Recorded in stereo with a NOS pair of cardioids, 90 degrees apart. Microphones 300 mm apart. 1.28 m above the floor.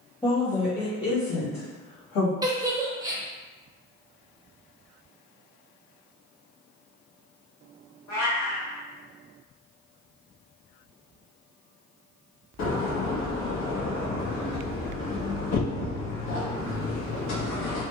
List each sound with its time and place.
0.2 s a woman speaking: 15° left, 1.2 m; by 2.3 s 60° left, 1.8 m
2.4 s a giggle: 10° right, 0.8 m
8.1 s a cat meowing: 70° left, 1.6 m
12.6 s a door slam: 65° left, 1.2 m